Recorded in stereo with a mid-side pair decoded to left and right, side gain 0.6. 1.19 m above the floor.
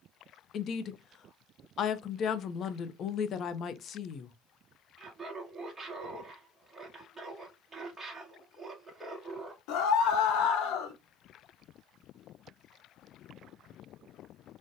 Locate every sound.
0.5 s a woman speaking: 45° left, 0.5 m
5.0 s laughter: 10° right, 0.9 m
9.7 s a scream: 70° left, 0.9 m